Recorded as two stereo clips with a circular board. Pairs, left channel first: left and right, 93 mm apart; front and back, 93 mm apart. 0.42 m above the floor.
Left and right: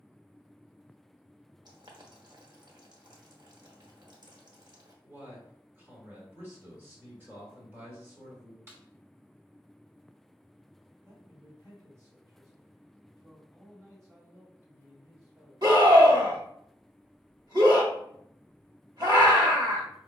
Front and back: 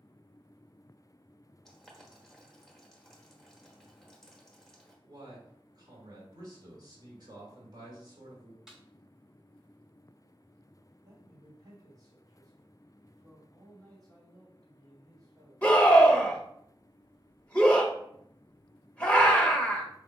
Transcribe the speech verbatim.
Why, Comrade Bristow sneaks off and buys a sort of... That we repented, Sir Tristan. For all nights I loved to be in his fellow.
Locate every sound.
1.6 s boiling: 80° right, 1.0 m
5.0 s a man speaking: 155° right, 2.5 m
8.7 s a snare drum: 100° right, 1.4 m
11.0 s a man speaking: 140° right, 2.5 m
15.6 s a scream: 70° right, 1.3 m